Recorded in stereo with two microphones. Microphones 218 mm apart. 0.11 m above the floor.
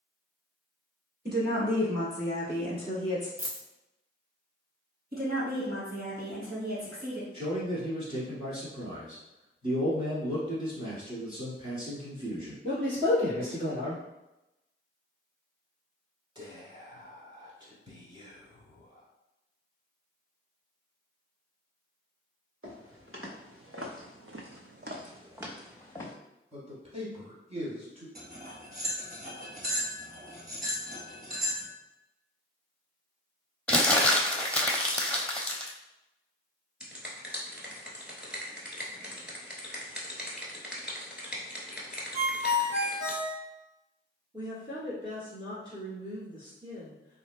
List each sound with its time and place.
1.2 s a woman speaking: 50° right (ahead or behind), 1.9 m; by 3.3 s 15° right (ahead or behind), 1.4 m
3.4 s a dropped coin: 40° right (ahead or behind), 0.9 m
5.1 s a woman speaking: 45° right (ahead or behind), 2.0 m
7.3 s a man speaking: 20° right (ahead or behind), 1.3 m
12.6 s a man speaking: 40° right (ahead or behind), 1.6 m
16.4 s whispering: 20° right (ahead or behind), 1.2 m
22.6 s footsteps: 70° right (ahead or behind), 1.5 m; by 26.1 s 15° left (ahead or behind), 0.8 m
26.5 s a man speaking: 25° right (ahead or behind), 1.8 m
28.1 s cutlery clinking: 40° right (ahead or behind), 1.4 m
33.7 s crumpling: 5° left (ahead or behind), 0.6 m
36.8 s a finger snap: 5° right (ahead or behind), 1.0 m
42.1 s a ringtone: 60° right (ahead or behind), 1.7 m
44.3 s a woman speaking: 20° right (ahead or behind), 1.2 m